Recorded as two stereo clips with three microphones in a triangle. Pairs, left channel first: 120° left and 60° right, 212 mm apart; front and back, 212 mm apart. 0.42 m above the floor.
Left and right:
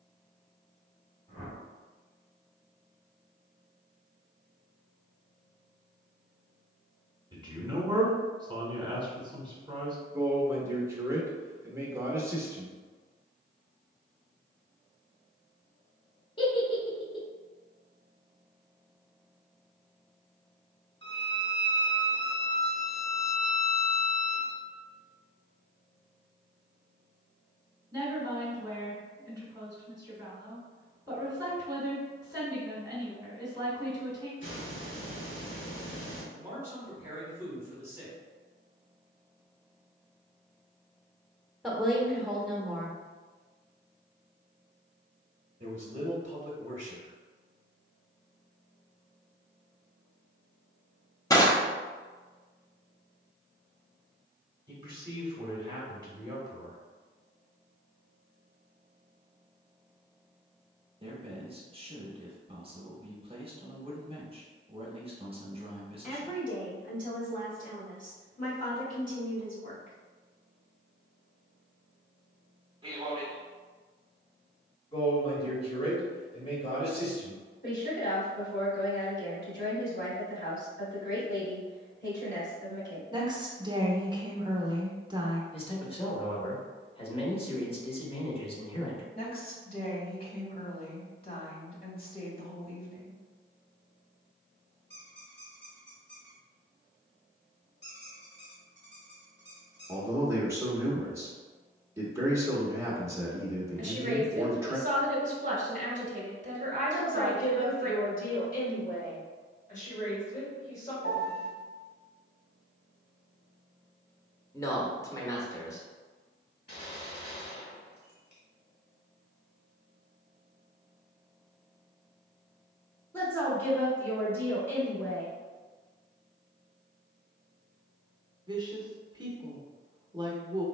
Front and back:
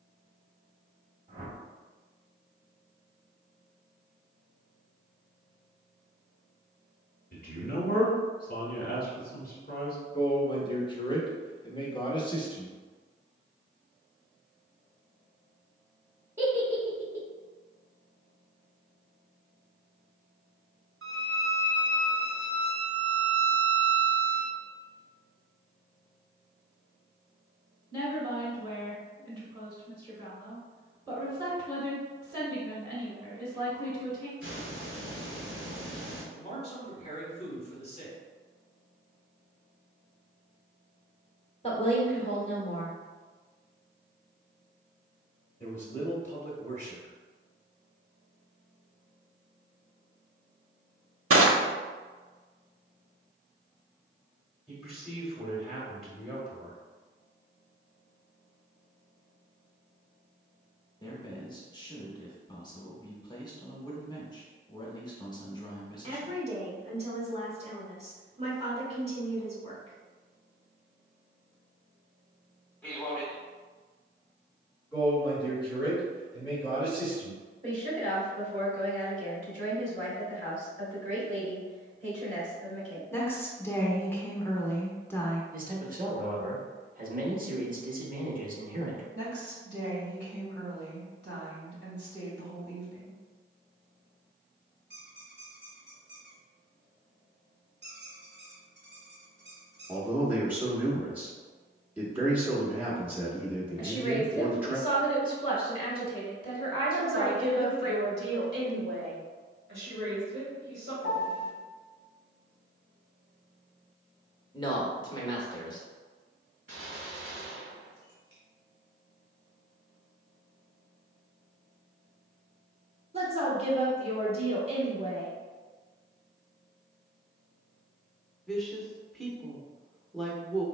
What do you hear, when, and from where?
1.3 s a whoosh: 145° left, 1.5 m
7.3 s a man speaking: straight ahead, 1.1 m
10.1 s a man speaking: 5° right, 0.8 m
16.4 s a giggle: 120° left, 1.2 m
21.0 s a violin: straight behind, 0.7 m
27.9 s a woman speaking: 120° right, 1.4 m
34.4 s a hiss: 150° left, 2.0 m
36.3 s a man speaking: 10° left, 1.4 m
41.6 s a woman speaking: 25° left, 1.1 m
45.6 s a man speaking: 70° right, 0.9 m
51.3 s crushing: 170° right, 0.6 m
54.7 s a man speaking: 95° right, 1.3 m
61.0 s a man speaking: 45° right, 0.9 m
66.0 s a woman speaking: 135° left, 1.6 m
72.8 s a man speaking: 75° right, 1.4 m
74.9 s a man speaking: 80° left, 1.4 m
77.6 s a woman speaking: 135° left, 1.8 m
83.1 s a woman speaking: 60° right, 0.8 m
85.5 s a man speaking: 170° left, 0.9 m
89.2 s a woman speaking: 155° left, 1.8 m
94.9 s a squeak: 150° left, 1.0 m
99.9 s a man speaking: 110° right, 0.7 m
103.8 s a woman speaking: 55° right, 0.8 m
106.9 s a woman speaking: 160° left, 1.4 m
109.7 s a woman speaking: 160° left, 1.5 m
111.0 s a piano: 155° left, 0.8 m
114.5 s a man speaking: 55° left, 0.9 m
116.7 s a gunshot: 160° left, 1.6 m
123.1 s a woman speaking: 170° right, 0.8 m
128.5 s a woman speaking: 90° right, 0.8 m